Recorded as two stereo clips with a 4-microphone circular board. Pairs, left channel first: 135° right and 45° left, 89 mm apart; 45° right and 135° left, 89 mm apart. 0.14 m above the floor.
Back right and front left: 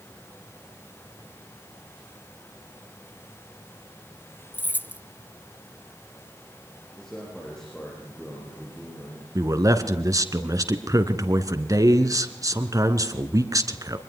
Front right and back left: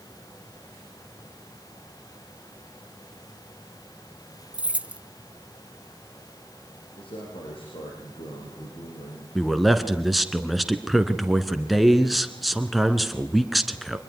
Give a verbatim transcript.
We were left in this domestic purgatory for days, sometimes for weeks to come.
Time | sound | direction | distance
4.5 | keys jangling | 165° right | 0.8 m
7.0 | a man speaking | 50° right | 6.5 m
9.3 | a man speaking | 45° left | 1.5 m